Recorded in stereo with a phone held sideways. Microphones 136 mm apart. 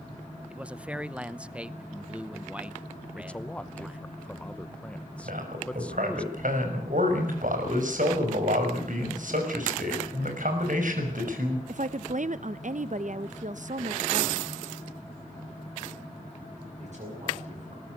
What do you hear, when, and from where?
0.5 s a man speaking: 10° right (ahead or behind), 0.6 m
3.1 s a man speaking: 10° left (ahead or behind), 0.8 m
5.2 s a man speaking: 65° right (ahead or behind), 6 m
11.7 s a woman speaking: 60° right (ahead or behind), 0.6 m
16.8 s a man speaking: 55° right (ahead or behind), 10 m